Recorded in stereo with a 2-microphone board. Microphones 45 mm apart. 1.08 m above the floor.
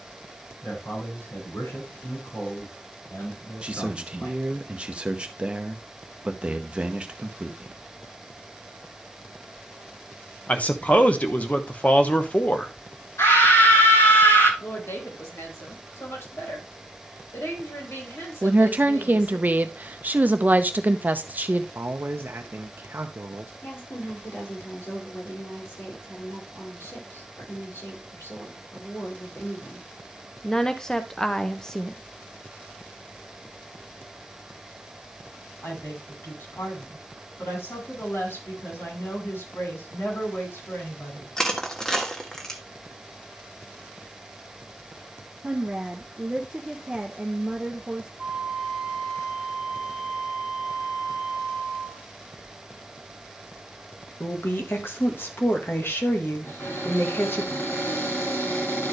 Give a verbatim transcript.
Their fathers had worshipped in the cold, and the She searched here and she searched there, but they had vanished completely. I supposed it was what the falls were for. Lord David was handsome, so much the better. The danger in being handsome. When her turn came to read, she was obliged to confess that she had always acting calculable. He asked them half a dozen times over whether the United States had enough armed ships for any shape or sort of war with England. None except I have seen it. I beg the Duke's pardon, but I suffer the less because I know his grace never waits for anybody. Hunrad lifted his head and muttered hoarsely. It will be excellent sport, I assure you, when they catch it.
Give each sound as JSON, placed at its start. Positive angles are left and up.
{"t": 0.6, "sound": "a man speaking", "side_deg": 75, "distance_m": 6.0}
{"t": 3.6, "sound": "a man speaking", "side_deg": -25, "distance_m": 1.0}
{"t": 10.5, "sound": "a man speaking", "side_deg": 35, "distance_m": 1.0}
{"t": 13.2, "sound": "a scream", "side_deg": 80, "distance_m": 4.0}
{"t": 14.6, "sound": "a woman speaking", "side_deg": 90, "distance_m": 4.5}
{"t": 18.4, "sound": "a woman speaking", "side_deg": -40, "distance_m": 0.8}
{"t": 21.8, "sound": "a man speaking", "side_deg": -55, "distance_m": 0.7}
{"t": 23.6, "sound": "a woman speaking", "side_deg": 70, "distance_m": 4.5}
{"t": 30.4, "sound": "a woman speaking", "side_deg": 15, "distance_m": 0.7}
{"t": 35.6, "sound": "a woman speaking", "side_deg": 70, "distance_m": 4.5}
{"t": 41.4, "sound": "crushing", "side_deg": 10, "distance_m": 1.4}
{"t": 45.4, "sound": "a woman speaking", "side_deg": -20, "distance_m": 0.9}
{"t": 48.2, "sound": "a flute", "side_deg": 0, "distance_m": 1.3}
{"t": 54.2, "sound": "a woman speaking", "side_deg": 60, "distance_m": 1.6}
{"t": 56.4, "sound": "a cupboard door", "side_deg": 70, "distance_m": 5.5}